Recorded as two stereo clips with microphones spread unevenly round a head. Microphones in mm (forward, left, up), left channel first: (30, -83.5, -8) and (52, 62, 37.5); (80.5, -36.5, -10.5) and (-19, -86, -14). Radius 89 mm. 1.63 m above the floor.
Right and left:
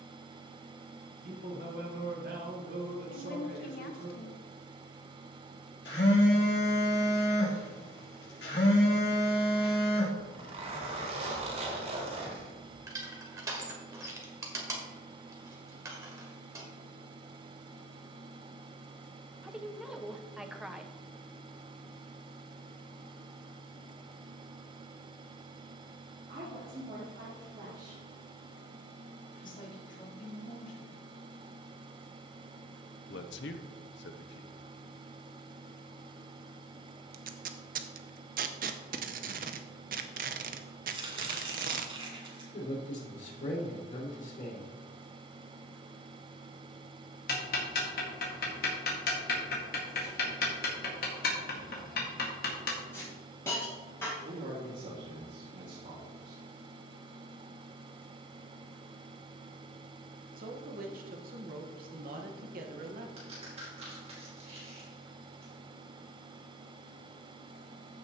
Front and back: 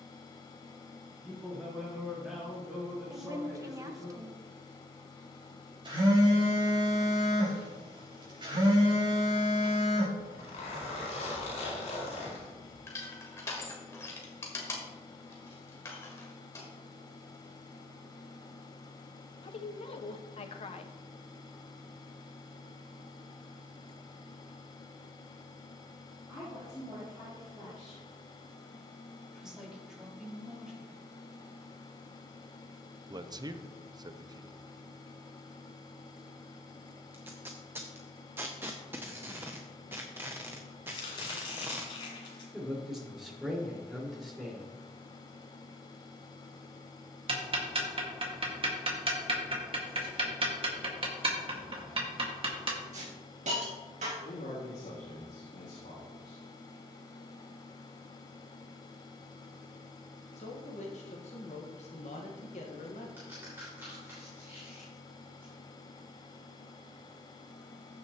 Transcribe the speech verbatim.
People, however, now know that some How do you know? I cried. I wasn't mortified with flesh. It's like dropping water. Let's hear, said the king. It looked as though spring had come to stay. They are the substance as follows. So the witch took some ropes and knotted together a ladder.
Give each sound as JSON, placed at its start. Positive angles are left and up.
{"t": 1.2, "sound": "a man speaking", "azimuth_deg": 120, "distance_m": 1.7}
{"t": 3.1, "sound": "a woman speaking", "azimuth_deg": -95, "distance_m": 1.5}
{"t": 5.8, "sound": "a phone buzzing", "azimuth_deg": -115, "distance_m": 3.5}
{"t": 10.2, "sound": "a zipper", "azimuth_deg": 50, "distance_m": 4.0}
{"t": 12.9, "sound": "crushing", "azimuth_deg": 70, "distance_m": 1.6}
{"t": 19.4, "sound": "a woman speaking", "azimuth_deg": 0, "distance_m": 1.0}
{"t": 26.3, "sound": "a woman speaking", "azimuth_deg": 120, "distance_m": 3.5}
{"t": 29.3, "sound": "a woman speaking", "azimuth_deg": -70, "distance_m": 4.0}
{"t": 33.1, "sound": "a man speaking", "azimuth_deg": -105, "distance_m": 0.7}
{"t": 37.1, "sound": "tape being pulled", "azimuth_deg": 130, "distance_m": 0.6}
{"t": 40.9, "sound": "chopping", "azimuth_deg": 60, "distance_m": 2.5}
{"t": 42.5, "sound": "a man speaking", "azimuth_deg": -65, "distance_m": 5.0}
{"t": 47.3, "sound": "ticking", "azimuth_deg": -120, "distance_m": 2.0}
{"t": 52.9, "sound": "a hiss", "azimuth_deg": 180, "distance_m": 2.0}
{"t": 54.2, "sound": "a man speaking", "azimuth_deg": 60, "distance_m": 3.0}
{"t": 60.4, "sound": "a woman speaking", "azimuth_deg": 65, "distance_m": 1.5}
{"t": 63.2, "sound": "a crack", "azimuth_deg": 130, "distance_m": 3.0}